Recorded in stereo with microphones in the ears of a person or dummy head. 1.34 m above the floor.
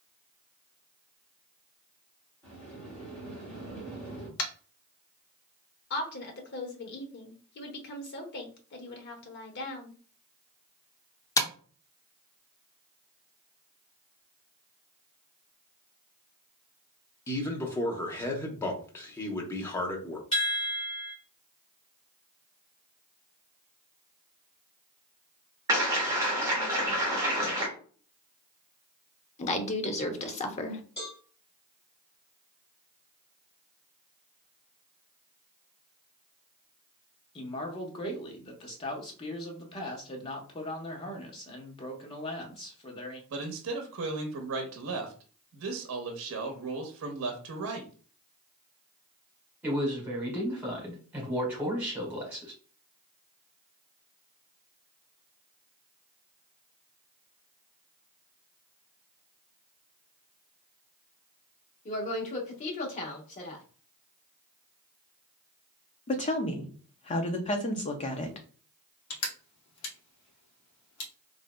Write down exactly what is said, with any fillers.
Often at the close of an evening, he would become so faint that he would have to lie down. Even before her head had bumped, he would be hard at work. And I do deserve to suffer. He marveled greatly that the stout spears of the past had not put on their harness and broken a lance for their aim. But instead of coiling from right to left, this olive shell rolls from left to right. It was very dignified and wore tortoiseshell glasses. You are going to a cathedral town, said I. But tell me, how do the peasants look at it?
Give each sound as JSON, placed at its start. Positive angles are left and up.
{"t": 2.4, "sound": "a sliding door", "side_deg": 0, "distance_m": 1.9}
{"t": 4.4, "sound": "tapping", "side_deg": 45, "distance_m": 0.6}
{"t": 5.9, "sound": "a woman speaking", "side_deg": 60, "distance_m": 1.0}
{"t": 11.4, "sound": "tapping", "side_deg": 20, "distance_m": 0.5}
{"t": 17.3, "sound": "a man speaking", "side_deg": 25, "distance_m": 0.9}
{"t": 20.3, "sound": "a chime", "side_deg": 25, "distance_m": 2.5}
{"t": 25.7, "sound": "a clap", "side_deg": -25, "distance_m": 1.0}
{"t": 29.4, "sound": "a woman speaking", "side_deg": 45, "distance_m": 0.8}
{"t": 31.0, "sound": "a cowbell", "side_deg": 20, "distance_m": 2.0}
{"t": 37.4, "sound": "a man speaking", "side_deg": 35, "distance_m": 1.0}
{"t": 43.3, "sound": "a man speaking", "side_deg": -65, "distance_m": 0.8}
{"t": 49.6, "sound": "a man speaking", "side_deg": -15, "distance_m": 1.7}
{"t": 61.9, "sound": "a woman speaking", "side_deg": 45, "distance_m": 1.1}
{"t": 66.1, "sound": "a woman speaking", "side_deg": 30, "distance_m": 0.6}
{"t": 69.1, "sound": "crushing", "side_deg": 80, "distance_m": 1.0}